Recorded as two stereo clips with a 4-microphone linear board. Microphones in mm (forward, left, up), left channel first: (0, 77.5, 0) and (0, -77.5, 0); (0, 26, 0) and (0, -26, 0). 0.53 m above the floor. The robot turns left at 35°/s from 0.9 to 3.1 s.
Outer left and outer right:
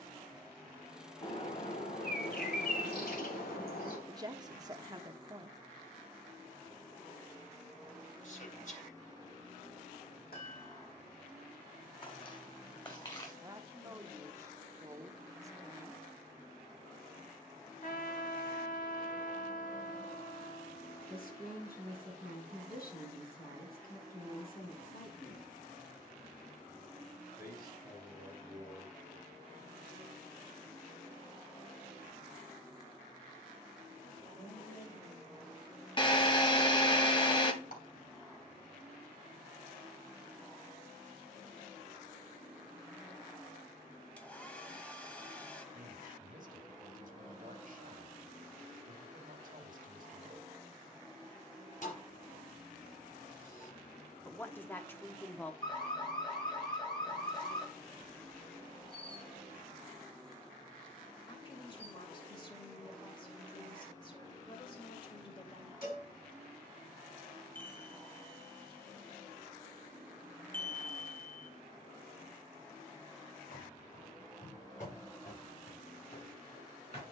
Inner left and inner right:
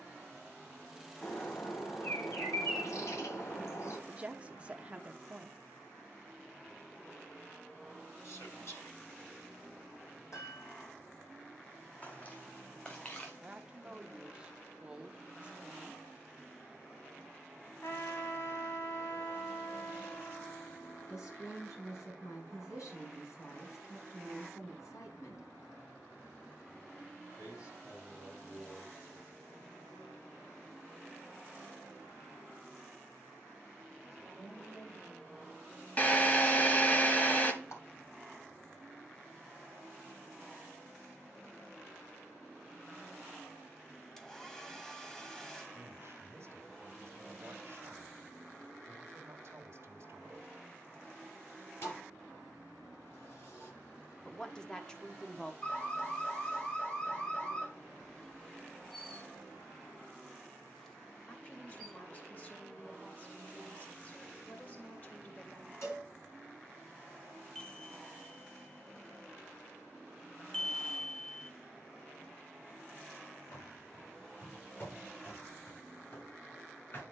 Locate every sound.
1.2 s a bird: 145° left, 2 m; by 4.0 s 80° left, 2 m
4.1 s a woman speaking: 25° right (ahead or behind), 0.7 m
8.2 s a man speaking: 55° left (ahead or behind), 3.5 m
10.3 s a chime: 75° left (ahead or behind), 4.5 m
12.0 s footsteps: 35° left (ahead or behind), 1.6 m; by 13.3 s 30° left (ahead or behind), 3 m
13.4 s a woman speaking: 20° right (ahead or behind), 0.8 m
17.8 s a trumpet: 70° left (ahead or behind), 1.6 m
21.1 s a woman speaking: 75° left (ahead or behind), 4 m
27.4 s a man speaking: 70° left (ahead or behind), 3.5 m
34.0 s a woman speaking: 65° left (ahead or behind), 7 m
36.0 s a drill: 35° left (ahead or behind), 1.7 m
37.7 s a clap: 70° left (ahead or behind), 3 m
44.2 s a hair dryer: 10° left (ahead or behind), 1.2 m
45.8 s a man speaking: 60° right (ahead or behind), 1.4 m
51.8 s a thud: 55° left (ahead or behind), 5 m
54.2 s a woman speaking: 15° left (ahead or behind), 0.8 m
55.6 s an alarm: 30° left (ahead or behind), 2 m
57.8 s a squeak: 10° left (ahead or behind), 1.1 m
61.3 s a woman speaking: 35° left (ahead or behind), 2.5 m
65.8 s a cowbell: 60° left (ahead or behind), 5.5 m
67.5 s a chime: 10° left (ahead or behind), 0.8 m
73.5 s running footsteps: 60° left (ahead or behind), 4.5 m; by 77.0 s 45° left (ahead or behind), 7.5 m